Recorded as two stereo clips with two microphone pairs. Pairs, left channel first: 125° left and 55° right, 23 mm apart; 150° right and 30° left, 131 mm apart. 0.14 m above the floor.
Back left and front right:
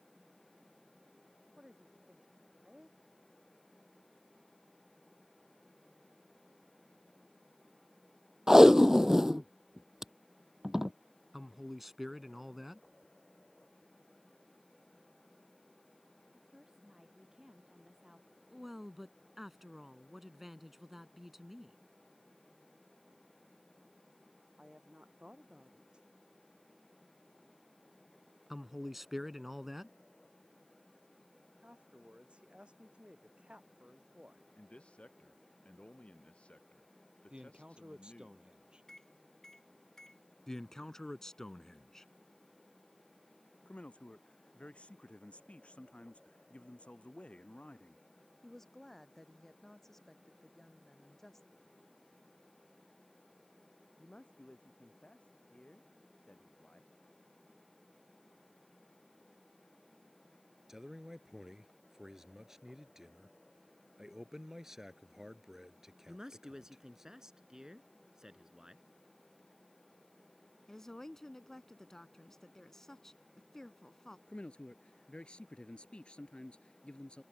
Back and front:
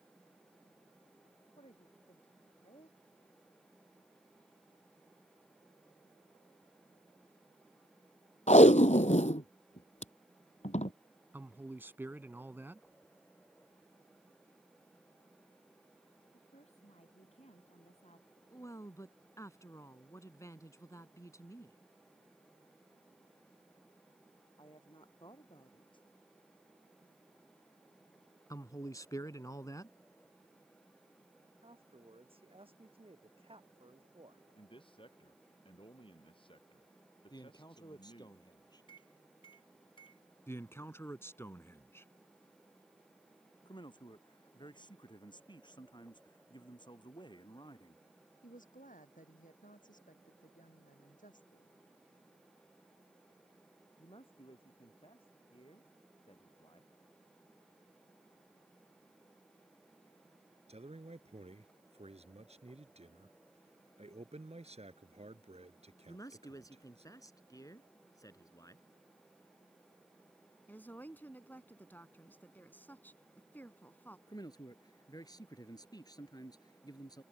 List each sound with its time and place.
1.6 s a woman speaking: 110° right
8.5 s tape being pulled: 120° right
11.3 s a man speaking: 15° left
16.3 s a woman speaking: 115° right
18.5 s a woman speaking: 120° right
24.6 s a woman speaking: 100° right
28.5 s a man speaking: 125° right
31.6 s a man speaking: 15° right
34.5 s a man speaking: 160° left
37.3 s a man speaking: 95° right
38.9 s a microwave: 175° right
40.5 s a man speaking: 160° left
43.6 s a man speaking: 155° left
48.4 s a woman speaking: 155° right
54.0 s a man speaking: 165° left
60.7 s a man speaking: 15° left
66.0 s a man speaking: 100° right
70.7 s a woman speaking: 150° left
74.3 s a man speaking: 155° left